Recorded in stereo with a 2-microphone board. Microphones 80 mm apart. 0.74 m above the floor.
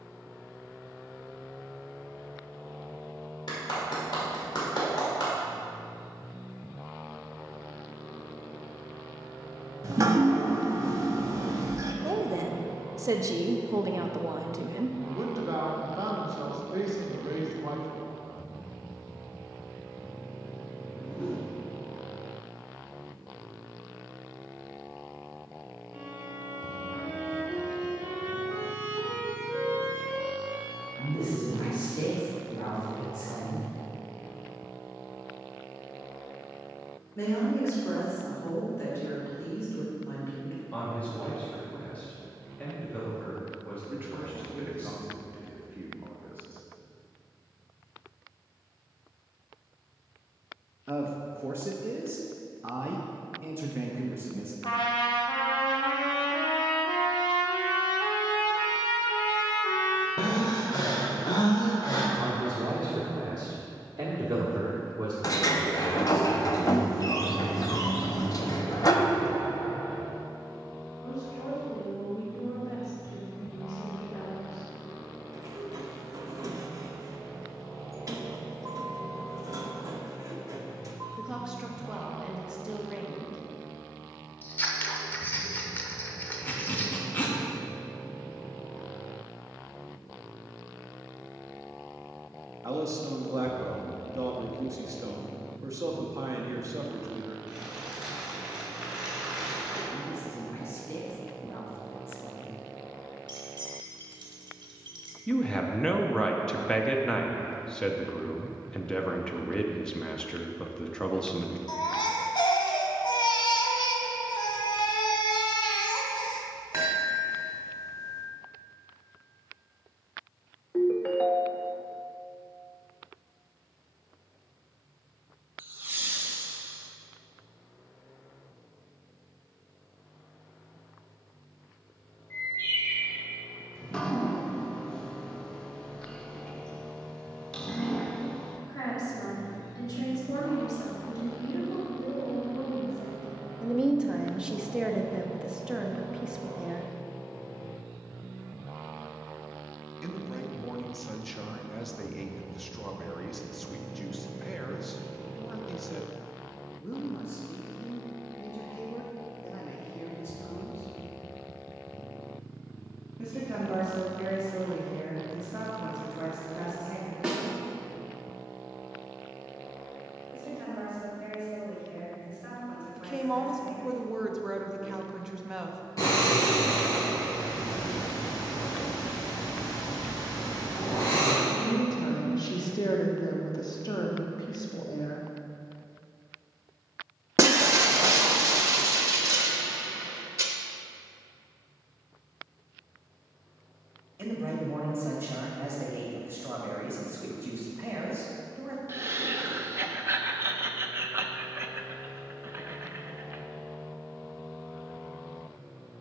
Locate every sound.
3.5 s a clap: 65° left (ahead or behind), 1.8 m
9.8 s dripping: 45° right (ahead or behind), 0.8 m
12.0 s a woman speaking: 40° right (ahead or behind), 0.6 m
15.0 s a man speaking: 45° right (ahead or behind), 1.1 m
20.8 s a whoosh: 15° left (ahead or behind), 1.3 m
25.9 s a violin: 20° right (ahead or behind), 2.0 m
31.0 s a man speaking: 60° left (ahead or behind), 1.8 m
37.1 s a woman speaking: 35° left (ahead or behind), 2 m
40.7 s a man speaking: 20° left (ahead or behind), 1.5 m
43.9 s a man speaking: 25° right (ahead or behind), 1.2 m
50.9 s a man speaking: 30° right (ahead or behind), 0.7 m
54.6 s a trumpet: 70° left (ahead or behind), 1.2 m
60.2 s breathing: 55° left (ahead or behind), 1.1 m
62.2 s a man speaking: 45° right (ahead or behind), 1.2 m
65.2 s a sliding door: 50° left (ahead or behind), 0.7 m
71.0 s a woman speaking: 50° left (ahead or behind), 2.5 m
75.3 s a sliding door: 45° right (ahead or behind), 0.7 m
81.2 s a woman speaking: 10° right (ahead or behind), 0.9 m
84.4 s scissors: 25° left (ahead or behind), 0.7 m
86.4 s a zipper: 25° left (ahead or behind), 0.9 m
92.6 s a man speaking: 40° right (ahead or behind), 0.9 m
97.5 s crumpling: 10° right (ahead or behind), 2.5 m
99.9 s a man speaking: 30° left (ahead or behind), 1.3 m
103.3 s keys jangling: 70° right (ahead or behind), 1.1 m
105.3 s a man speaking: 10° left (ahead or behind), 0.5 m
111.7 s a baby crying: 65° left (ahead or behind), 0.7 m
116.7 s a chime: 40° right (ahead or behind), 1.7 m
120.7 s a ringtone: 20° left (ahead or behind), 0.5 m
125.6 s laughter: 25° right (ahead or behind), 0.9 m
132.3 s a bird: 35° left (ahead or behind), 2.5 m
133.8 s dripping: 10° left (ahead or behind), 0.5 m
138.7 s a woman speaking: 50° left (ahead or behind), 2.0 m
143.6 s a woman speaking: 10° right (ahead or behind), 0.6 m
150.0 s a man speaking: centre (ahead or behind), 0.7 m
156.8 s a man speaking: 30° left (ahead or behind), 0.7 m
163.2 s a woman speaking: 15° right (ahead or behind), 1.7 m
167.2 s a snare drum: 10° right (ahead or behind), 1.3 m
170.3 s a woman speaking: 20° right (ahead or behind), 2.5 m
173.0 s a woman speaking: 5° right (ahead or behind), 0.7 m
176.0 s snoring: 45° left (ahead or behind), 3 m
181.5 s a woman speaking: 55° left (ahead or behind), 0.9 m
187.4 s breaking glass: 40° right (ahead or behind), 0.7 m
194.2 s a man speaking: 30° right (ahead or behind), 1.5 m
198.9 s laughter: 30° right (ahead or behind), 0.6 m